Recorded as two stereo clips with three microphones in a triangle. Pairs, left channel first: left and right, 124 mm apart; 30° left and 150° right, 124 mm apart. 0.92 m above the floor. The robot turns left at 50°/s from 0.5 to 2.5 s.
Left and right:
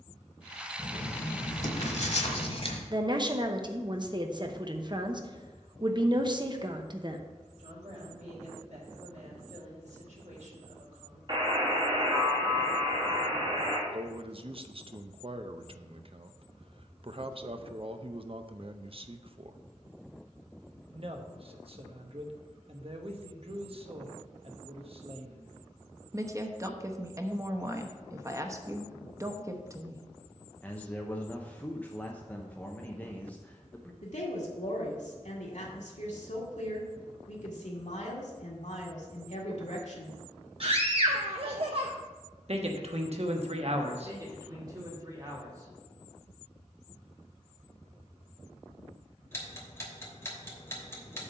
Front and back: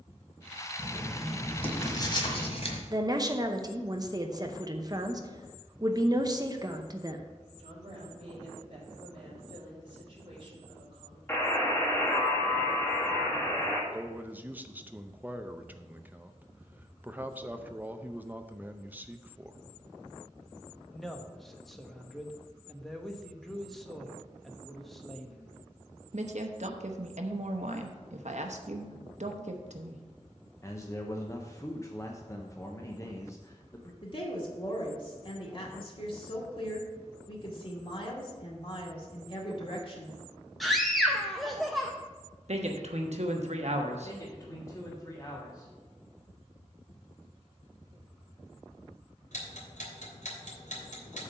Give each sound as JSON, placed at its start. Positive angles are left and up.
{"t": 0.8, "sound": "writing", "azimuth_deg": 145, "distance_m": 1.4}
{"t": 2.9, "sound": "a woman speaking", "azimuth_deg": -115, "distance_m": 0.8}
{"t": 7.6, "sound": "a woman speaking", "azimuth_deg": -105, "distance_m": 4.0}
{"t": 11.3, "sound": "a buzzer", "azimuth_deg": -40, "distance_m": 2.0}
{"t": 13.9, "sound": "a man speaking", "azimuth_deg": -80, "distance_m": 0.6}
{"t": 20.9, "sound": "a man speaking", "azimuth_deg": -60, "distance_m": 1.0}
{"t": 26.1, "sound": "a woman speaking", "azimuth_deg": -155, "distance_m": 0.9}
{"t": 30.6, "sound": "a man speaking", "azimuth_deg": 35, "distance_m": 0.7}
{"t": 34.0, "sound": "a woman speaking", "azimuth_deg": 75, "distance_m": 2.0}
{"t": 40.6, "sound": "a scream", "azimuth_deg": -60, "distance_m": 0.6}
{"t": 42.5, "sound": "a man speaking", "azimuth_deg": -125, "distance_m": 1.0}
{"t": 44.0, "sound": "a man speaking", "azimuth_deg": -35, "distance_m": 1.5}
{"t": 49.3, "sound": "ticking", "azimuth_deg": 25, "distance_m": 3.0}